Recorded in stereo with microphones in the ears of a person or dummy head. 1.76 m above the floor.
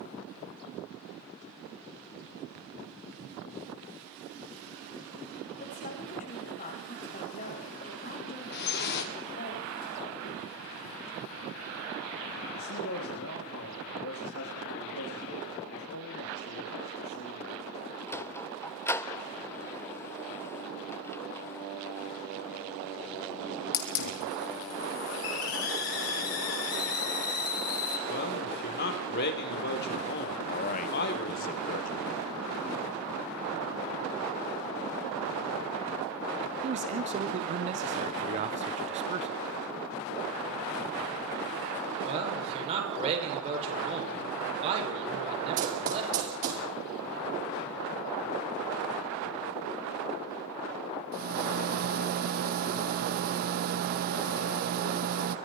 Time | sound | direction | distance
5.6 | a woman speaking | 45° left (ahead or behind) | 8 m
8.5 | dripping | 60° left (ahead or behind) | 3 m
12.6 | a man speaking | 75° left (ahead or behind) | 4 m
18.1 | a sliding door | 20° left (ahead or behind) | 0.7 m
23.7 | a hiss | 50° left (ahead or behind) | 1.5 m
28.1 | a man speaking | 60° left (ahead or behind) | 4.5 m
30.5 | a man speaking | 45° left (ahead or behind) | 1.1 m
36.6 | a man speaking | 40° right (ahead or behind) | 1.2 m
42.0 | a man speaking | 30° right (ahead or behind) | 8.5 m
45.6 | running footsteps | 40° right (ahead or behind) | 6.5 m
51.1 | a rattle | 45° right (ahead or behind) | 1.5 m